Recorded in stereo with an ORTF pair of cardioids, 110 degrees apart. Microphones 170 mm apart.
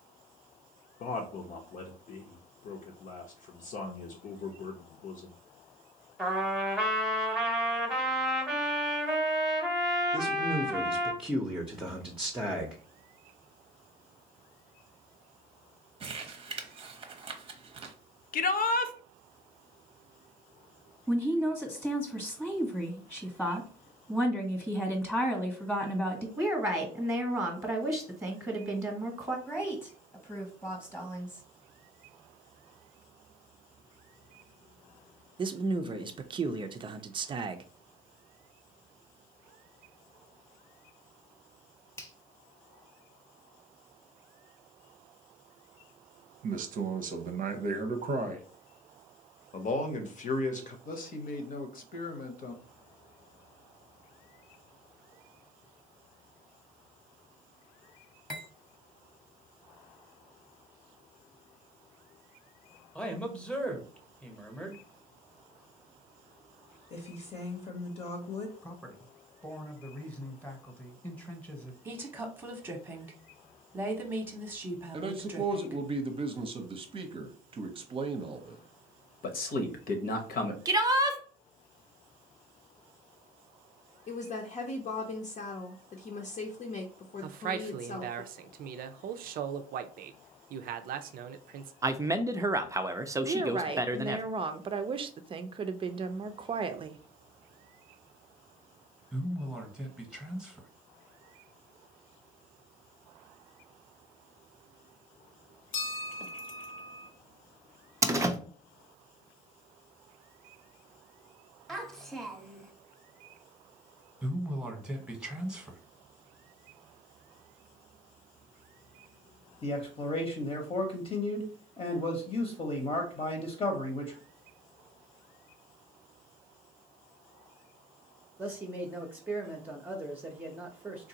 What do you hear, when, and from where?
1.0 s a man speaking: 55° left, 0.7 m
6.2 s a trumpet: straight ahead, 1.0 m
10.1 s a man speaking: 5° right, 0.7 m
16.0 s crumpling: 30° right, 0.8 m
18.3 s a shout: 55° left, 0.5 m
21.1 s a woman speaking: straight ahead, 1.1 m
26.4 s a woman speaking: 5° right, 1.1 m
29.5 s a woman speaking: 5° left, 1.1 m
35.4 s a man speaking: 30° right, 0.5 m
42.0 s a finger snap: 15° left, 0.8 m
46.4 s a man speaking: 50° right, 0.7 m
49.5 s a man speaking: 45° left, 0.8 m
50.9 s a man speaking: 50° left, 0.9 m
58.3 s cutlery clinking: 5° left, 1.1 m
63.0 s a man speaking: 5° left, 1.0 m
66.9 s a woman speaking: 35° left, 0.9 m
68.6 s a man speaking: 10° left, 1.1 m
71.8 s a woman speaking: 10° right, 0.9 m
74.9 s a man speaking: 30° right, 0.8 m
79.2 s a man speaking: 55° left, 0.9 m
80.7 s a shout: 20° right, 0.9 m
84.1 s a woman speaking: 45° left, 0.7 m
87.2 s a man speaking: 60° right, 0.5 m
91.8 s a man speaking: 20° right, 0.5 m
93.2 s a woman speaking: 30° right, 0.5 m
99.1 s a man speaking: 5° right, 1.2 m
105.7 s a bell: 55° left, 0.9 m
108.0 s a door slam: 20° right, 0.5 m
111.7 s a child speaking: straight ahead, 1.1 m
114.2 s a man speaking: 5° right, 1.1 m
119.6 s a man speaking: 30° left, 0.9 m
128.4 s a man speaking: 10° right, 0.7 m